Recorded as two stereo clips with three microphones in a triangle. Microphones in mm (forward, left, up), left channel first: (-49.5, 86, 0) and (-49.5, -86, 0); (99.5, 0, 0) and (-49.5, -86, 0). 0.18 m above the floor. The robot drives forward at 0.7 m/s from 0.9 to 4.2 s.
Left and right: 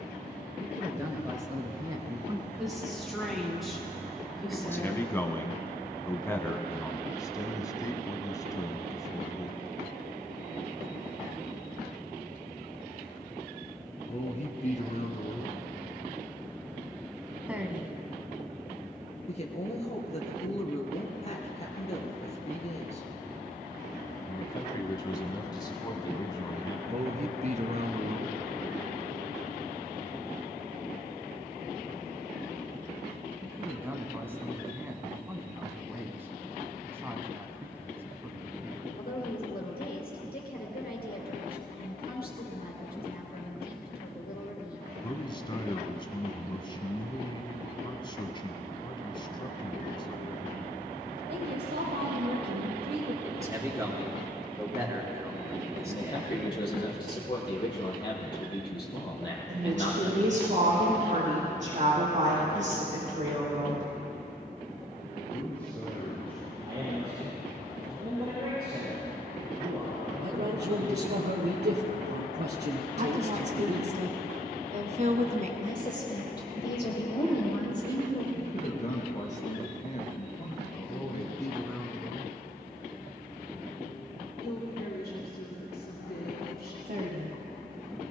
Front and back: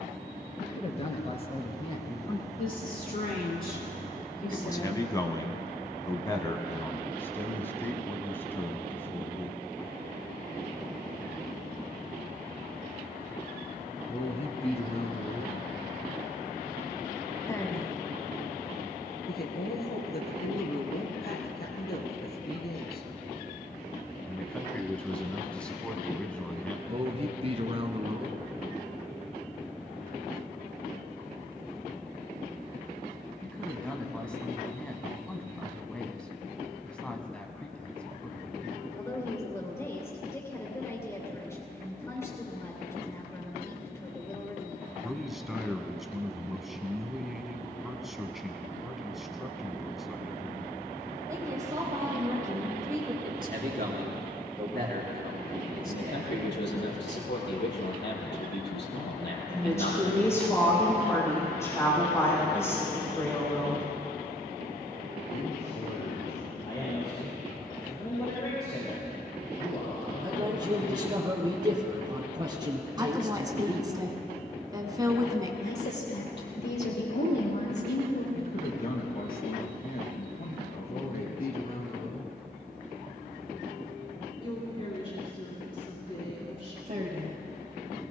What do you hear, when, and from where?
0.6 s a man speaking: 20° right, 3 m; by 2.5 s 30° right, 2.0 m
2.6 s a woman speaking: straight ahead, 5 m
4.5 s a man speaking: 40° left, 1.0 m
7.1 s a man speaking: 85° left, 1.0 m
14.1 s a man speaking: 65° left, 1.9 m
17.5 s a woman speaking: 20° right, 1.0 m
19.3 s a woman speaking: 40° left, 3 m
24.3 s a man speaking: 100° left, 1.0 m
26.9 s a man speaking: 110° right, 1.4 m
33.4 s a man speaking: 40° right, 1.3 m
39.0 s a woman speaking: 100° left, 2.5 m
45.0 s a man speaking: 125° left, 1.1 m
51.3 s a woman speaking: 80° right, 6 m
53.2 s a man speaking: 160° right, 3 m
55.9 s a man speaking: 25° left, 4.5 m
59.5 s a woman speaking: 45° right, 6.5 m
65.3 s a man speaking: 10° left, 5 m
66.6 s a man speaking: 30° right, 4 m
70.2 s a man speaking: 85° right, 4 m
73.0 s a woman speaking: 90° right, 1.7 m
75.6 s a woman speaking: 25° left, 4.5 m
78.3 s a man speaking: 50° left, 3 m
80.9 s a man speaking: 5° left, 2.0 m
84.4 s a woman speaking: 80° left, 3 m
86.8 s a woman speaking: 115° right, 4 m